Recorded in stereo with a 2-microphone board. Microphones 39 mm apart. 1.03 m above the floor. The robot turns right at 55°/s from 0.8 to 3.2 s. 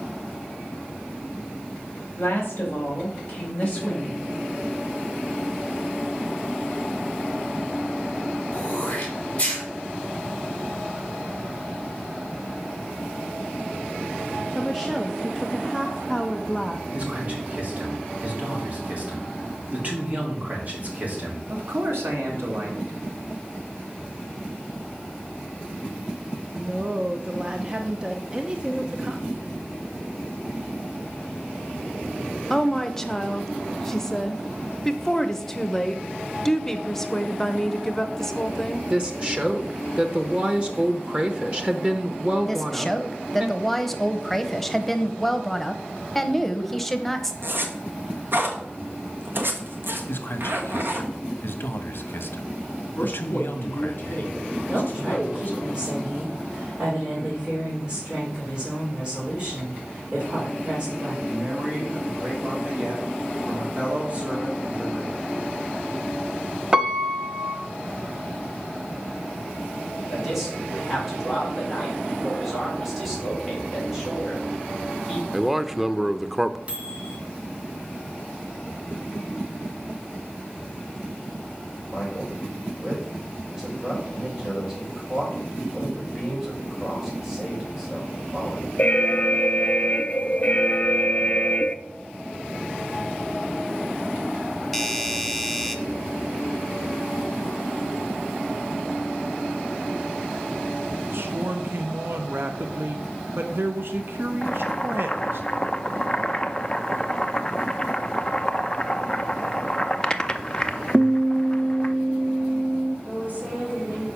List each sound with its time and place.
2.2 s a woman speaking: 95° left, 4.5 m; by 4.3 s 150° left, 4.5 m
8.5 s throat clearing: 30° left (ahead or behind), 3 m
14.6 s a woman speaking: centre (ahead or behind), 0.7 m
16.9 s a man speaking: 35° right (ahead or behind), 2.5 m
21.5 s a man speaking: 75° right (ahead or behind), 2.5 m
26.5 s a woman speaking: 20° right (ahead or behind), 0.6 m
32.5 s a woman speaking: 10° left (ahead or behind), 0.7 m
38.9 s a woman speaking: 30° right (ahead or behind), 0.8 m
42.5 s a woman speaking: 5° left (ahead or behind), 0.9 m
47.4 s a zipper: 60° right (ahead or behind), 1.2 m
50.1 s a man speaking: 60° left (ahead or behind), 1.2 m
53.0 s a man speaking: 45° left (ahead or behind), 3 m
54.7 s a woman speaking: 20° right (ahead or behind), 3.5 m
61.2 s a man speaking: 30° right (ahead or behind), 2.5 m
66.7 s a piano: 20° right (ahead or behind), 0.6 m
70.1 s a man speaking: centre (ahead or behind), 4 m
75.3 s a man speaking: 5° right (ahead or behind), 0.5 m
76.7 s a microwave: 30° right (ahead or behind), 1.2 m
81.9 s a man speaking: 10° right (ahead or behind), 4.5 m
88.8 s an alarm: 35° left (ahead or behind), 0.6 m
94.7 s a doorbell: centre (ahead or behind), 0.9 m
101.1 s a man speaking: 65° right (ahead or behind), 0.7 m
104.4 s boiling: 20° left (ahead or behind), 0.6 m
110.9 s a guitar: 40° right (ahead or behind), 0.6 m
113.1 s a woman speaking: 40° right (ahead or behind), 3.5 m